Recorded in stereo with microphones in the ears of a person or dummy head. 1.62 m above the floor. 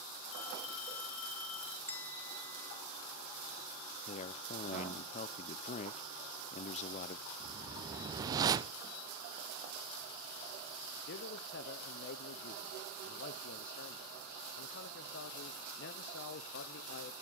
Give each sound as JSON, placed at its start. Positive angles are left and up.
{"t": 0.3, "sound": "a phone ringing", "side_deg": 80, "distance_m": 5.5}
{"t": 1.9, "sound": "a bell", "side_deg": 10, "distance_m": 1.4}
{"t": 4.1, "sound": "a man speaking", "side_deg": 35, "distance_m": 0.6}
{"t": 7.4, "sound": "a whoosh", "side_deg": -20, "distance_m": 0.5}
{"t": 11.1, "sound": "a man speaking", "side_deg": 60, "distance_m": 0.9}